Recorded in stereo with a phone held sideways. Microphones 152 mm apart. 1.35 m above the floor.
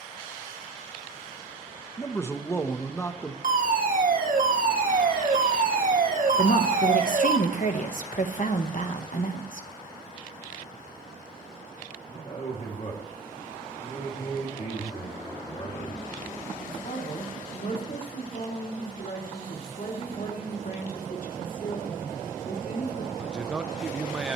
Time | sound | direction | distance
2.0 | a man speaking | 15° left (ahead or behind) | 1.2 m
3.4 | a fire alarm | 65° right (ahead or behind) | 2 m
6.4 | a woman speaking | 60° left (ahead or behind) | 1.4 m
12.1 | a man speaking | 45° left (ahead or behind) | 3 m
16.6 | a man speaking | 65° left (ahead or behind) | 3.5 m
23.2 | a man speaking | 5° right (ahead or behind) | 1.0 m